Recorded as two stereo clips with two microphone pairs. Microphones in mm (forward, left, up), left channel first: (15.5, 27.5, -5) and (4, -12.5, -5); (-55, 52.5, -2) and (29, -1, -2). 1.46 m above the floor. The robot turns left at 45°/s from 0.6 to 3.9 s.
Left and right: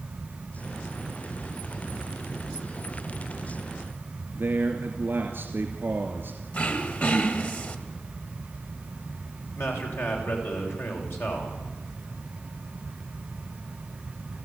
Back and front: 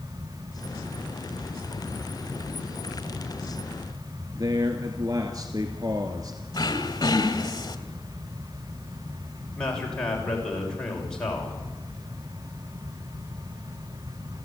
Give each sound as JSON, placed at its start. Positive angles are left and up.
{"t": 4.3, "sound": "a man speaking", "azimuth_deg": -80, "distance_m": 2.5}
{"t": 6.5, "sound": "throat clearing", "azimuth_deg": 110, "distance_m": 2.0}
{"t": 9.6, "sound": "a man speaking", "azimuth_deg": 65, "distance_m": 6.5}